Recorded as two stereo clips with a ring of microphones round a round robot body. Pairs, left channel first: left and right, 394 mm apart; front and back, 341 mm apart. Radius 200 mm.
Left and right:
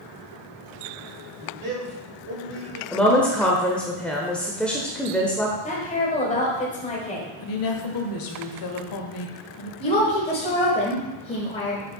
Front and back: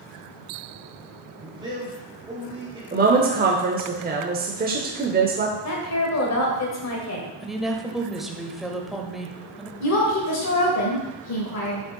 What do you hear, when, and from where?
1.4 s a man speaking: 105° right, 1.9 m
2.9 s a woman speaking: 175° left, 0.8 m
5.6 s a woman speaking: 20° left, 1.9 m
7.4 s a woman speaking: 90° left, 1.2 m
9.8 s a woman speaking: 20° left, 1.3 m